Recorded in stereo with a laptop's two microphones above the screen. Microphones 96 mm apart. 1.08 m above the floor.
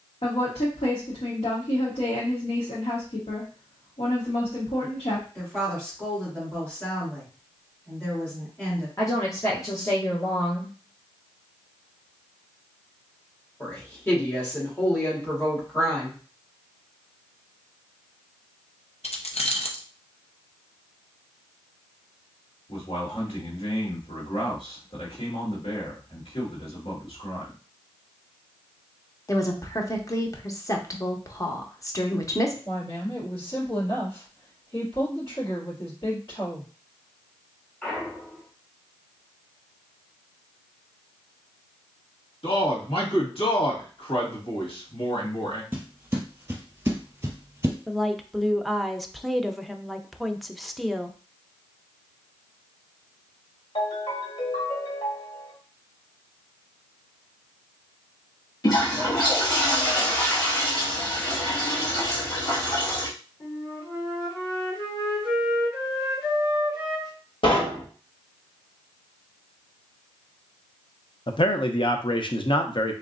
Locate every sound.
0.2 s a woman speaking: 85° left, 1.3 m
5.3 s a woman speaking: 20° left (ahead or behind), 2 m
9.0 s a woman speaking: 30° left (ahead or behind), 1.1 m
13.6 s a woman speaking: 20° left (ahead or behind), 1.7 m
19.0 s keys jangling: 85° left, 0.7 m
22.7 s a man speaking: 70° left (ahead or behind), 1.9 m
29.3 s a woman speaking: 35° left (ahead or behind), 0.8 m
32.6 s a woman speaking: 50° left (ahead or behind), 2.5 m
37.8 s a clunk: 10° left (ahead or behind), 1.3 m
42.4 s a man speaking: 70° left (ahead or behind), 1.9 m
45.7 s footsteps: 15° right (ahead or behind), 1.5 m; by 47.8 s 25° right (ahead or behind), 1.3 m
47.9 s a woman speaking: centre (ahead or behind), 0.5 m
53.8 s a ringtone: 70° left (ahead or behind), 2.5 m
58.6 s a toilet flushing: 40° left (ahead or behind), 1.7 m
63.4 s a flute: 20° left (ahead or behind), 2.5 m
67.4 s knocking: 55° left (ahead or behind), 1.0 m
71.3 s a man speaking: 55° left (ahead or behind), 0.6 m